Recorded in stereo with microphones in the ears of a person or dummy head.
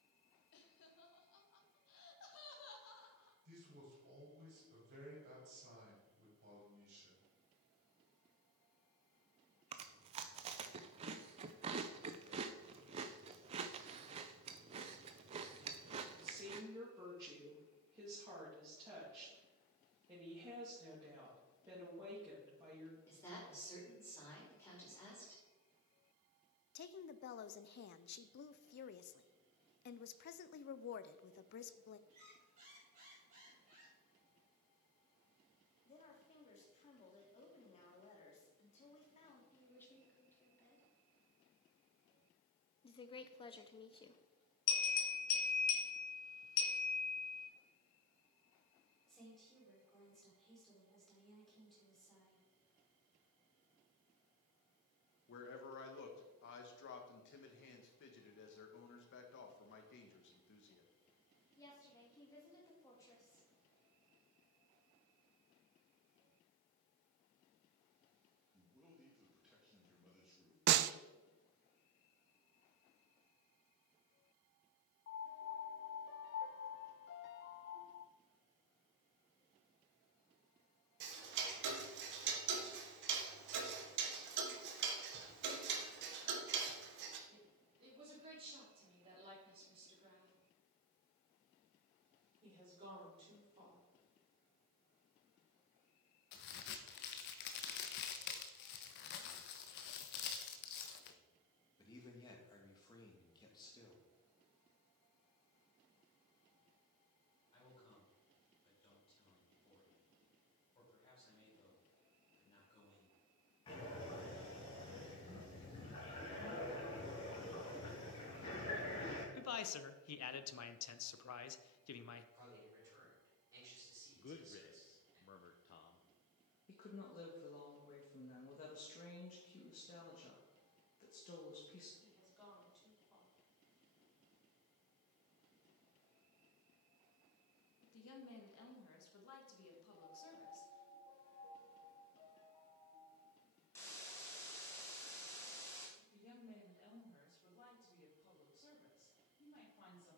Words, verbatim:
This was always a very bad sign with Polynesia. Seeing your virtue, his heart is touched, and he has, no doubt, been awakened by your... Is that a certain sign? The Countess asked. Taking the bellows in hand, she blew furiously, and was presently rewarded with a brisk blink. Then our fingers trembled at opening our letters until we found we were to come to your bed. It is a great pleasure to meet you. Saint Hubert glanced up hastily as Diana came to his side. Wherever I looked, eyes dropped and timid hands fidgeted as their owners backed off for my dangerous enthusiasm. Yesterday, he visited the fortress. You will need the protection of your mother's roof. It, it was a great shock to me, that likeness, Mister Brown. He has gone too far. Even yet, I refrained and kept still. I will come, but don't tell him before me. Or perhaps I may go, but not go in. Goodbye, sir, he added to my intense surprise, giving my parley return, anxious to see good riddance, murmured Tom. He could not live for long away from them without a strange, cute nostalgia that stole his peace. He has gone too far. The young man at Elmhurst would like to be of public service. The young man at Elmhurst would like to be of public service. He might find some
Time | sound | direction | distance
0.5 | laughter | 60° left (ahead or behind) | 1.6 m
3.5 | a man speaking | 55° right (ahead or behind) | 6.5 m
9.7 | chewing | 30° right (ahead or behind) | 0.7 m
16.1 | a woman speaking | 20° right (ahead or behind) | 3 m
23.1 | a woman speaking | 15° left (ahead or behind) | 5.5 m
26.8 | a woman speaking | 55° left (ahead or behind) | 0.7 m
32.1 | a squeak | 40° right (ahead or behind) | 4.5 m
35.9 | a woman speaking | 35° left (ahead or behind) | 3 m
39.5 | a woman speaking | 10° left (ahead or behind) | 2.5 m
42.8 | a woman speaking | 25° left (ahead or behind) | 0.8 m
44.7 | a bell | 60° left (ahead or behind) | 3 m
49.1 | a woman speaking | centre (ahead or behind) | 5 m
55.3 | a man speaking | 60° left (ahead or behind) | 1.9 m
61.6 | a woman speaking | 15° left (ahead or behind) | 3.5 m
68.5 | a man speaking | 5° right (ahead or behind) | 2.5 m
70.7 | a snare drum | 55° right (ahead or behind) | 0.5 m
75.1 | a piano | 60° left (ahead or behind) | 0.7 m
81.0 | ticking | 60° right (ahead or behind) | 1.6 m
87.3 | a woman speaking | 30° right (ahead or behind) | 4.5 m
92.4 | a woman speaking | 30° right (ahead or behind) | 5.5 m
96.3 | a crack | 55° left (ahead or behind) | 1.1 m
101.8 | a man speaking | 25° left (ahead or behind) | 2.5 m
107.5 | a man speaking | 30° left (ahead or behind) | 5.5 m
113.7 | breathing | 30° left (ahead or behind) | 5 m
119.3 | a man speaking | 85° left | 0.9 m
122.3 | a man speaking | 20° right (ahead or behind) | 6 m
124.2 | a man speaking | 50° left (ahead or behind) | 0.8 m
126.7 | a woman speaking | 40° left (ahead or behind) | 1.9 m
132.0 | a woman speaking | centre (ahead or behind) | 5.5 m
137.8 | a woman speaking | 80° left | 2.5 m
139.9 | a piano | 30° left (ahead or behind) | 2.5 m
143.8 | a hiss | 15° left (ahead or behind) | 1.8 m
146.0 | a woman speaking | 40° left (ahead or behind) | 4 m